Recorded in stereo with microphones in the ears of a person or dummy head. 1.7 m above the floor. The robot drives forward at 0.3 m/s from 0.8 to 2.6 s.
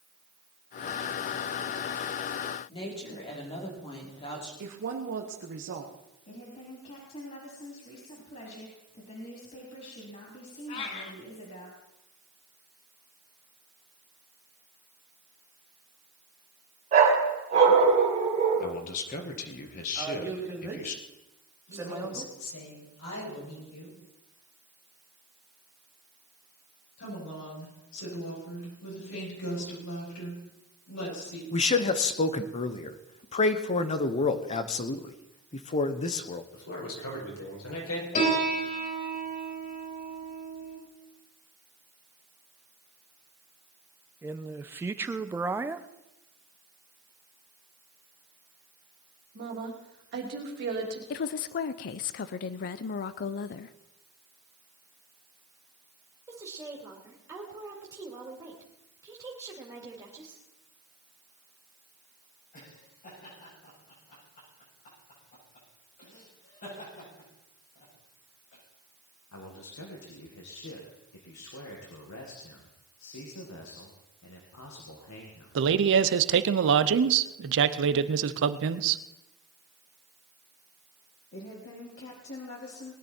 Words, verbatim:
Nature, at another point, vouched. If one wants the result. It had been Captain Levison's recent pleasure that the newspaper should not be seen by Lady Isabel. I will discover to you his ship. Are you convinced? Said my uncle, saying, I will meet you. Come along, said Wilford, with a faint ghost of laughter. Let's see. We should have spoken earlier. Prayed for another world, absolutely. Before this world. The floor was covered with things, and I can't... In the future, Beriah? Mama, I do feel it... It was a square case covered in red Morocco leather. Just a shade longer. I will pour out the tea while we wait. Do you take sugar, my dear Duchess? I will discover to you his ship if you swear to arrest him, seize the vessel, and if possible, hang him. The Lady as has taken the lodgings, ejaculated Missus Clugbins. It had been Captain Levison.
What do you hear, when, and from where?
2.7 s a woman speaking: 30° left (ahead or behind), 3.5 m
4.6 s a woman speaking: 55° right (ahead or behind), 1.4 m
6.3 s a woman speaking: 35° left (ahead or behind), 3.5 m
10.7 s a cat meowing: 30° left (ahead or behind), 1.0 m
16.9 s a dog barking: 40° right (ahead or behind), 3.5 m
18.6 s a man speaking: 45° left (ahead or behind), 2 m
19.9 s a man speaking: 10° right (ahead or behind), 3.5 m
21.7 s a woman speaking: 85° left, 7 m
27.0 s a woman speaking: 85° left, 8.5 m
31.5 s a man speaking: 35° left (ahead or behind), 1.0 m
36.5 s a man speaking: 80° left, 5.5 m
38.1 s a piano: 45° left (ahead or behind), 4 m
44.2 s a man speaking: 15° right (ahead or behind), 0.7 m
49.4 s a woman speaking: 55° right (ahead or behind), 3 m
51.1 s a woman speaking: 45° left (ahead or behind), 0.6 m
56.3 s a woman speaking: 20° right (ahead or behind), 2.5 m
62.5 s laughter: 45° left (ahead or behind), 8.5 m
69.3 s a man speaking: 85° left, 2 m
75.5 s a man speaking: 70° right (ahead or behind), 0.9 m
81.3 s a woman speaking: 55° left (ahead or behind), 2.5 m